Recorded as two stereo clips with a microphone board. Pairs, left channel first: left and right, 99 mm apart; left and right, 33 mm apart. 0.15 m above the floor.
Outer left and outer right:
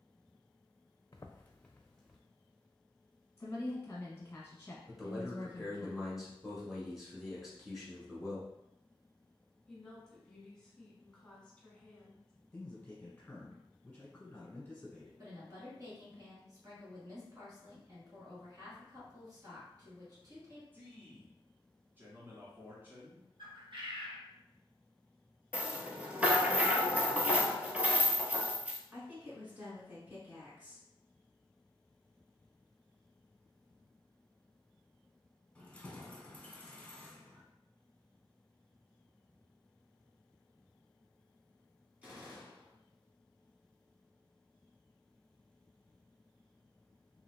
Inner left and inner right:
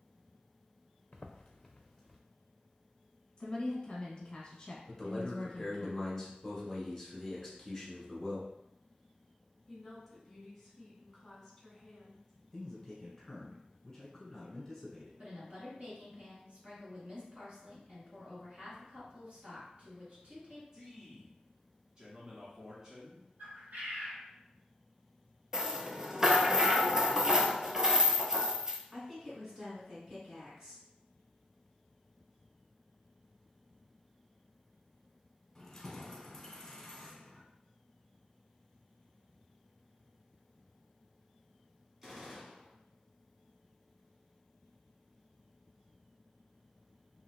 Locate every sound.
1.1 s footsteps: 40° left (ahead or behind), 0.5 m; by 2.2 s centre (ahead or behind), 1.0 m
3.4 s a woman speaking: 20° left (ahead or behind), 1.1 m
4.9 s a man speaking: 5° right (ahead or behind), 1.3 m
9.7 s a woman speaking: 10° left (ahead or behind), 1.3 m
12.5 s a man speaking: 20° left (ahead or behind), 1.7 m
15.2 s a woman speaking: 40° right (ahead or behind), 1.8 m
20.7 s a man speaking: 20° right (ahead or behind), 1.2 m
23.4 s a bird: 65° right (ahead or behind), 1.1 m
25.5 s a rattle: 15° right (ahead or behind), 0.6 m
28.9 s a woman speaking: 20° right (ahead or behind), 1.8 m
35.5 s keys jangling: 15° left (ahead or behind), 0.8 m
42.0 s a gunshot: 15° right (ahead or behind), 1.5 m